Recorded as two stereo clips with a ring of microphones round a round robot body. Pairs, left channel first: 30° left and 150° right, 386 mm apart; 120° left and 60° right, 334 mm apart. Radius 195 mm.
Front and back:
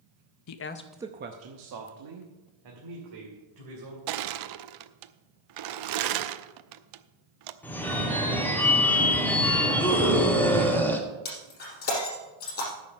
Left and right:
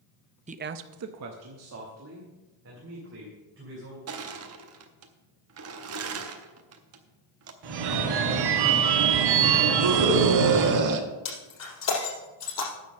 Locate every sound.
0.5 s a man speaking: 5° left, 0.7 m; by 4.0 s 120° right, 3.5 m
4.1 s crushing: 110° right, 0.6 m
7.6 s a phone ringing: 55° right, 1.3 m
9.8 s a scream: 55° right, 1.5 m
11.2 s breaking glass: 95° left, 4 m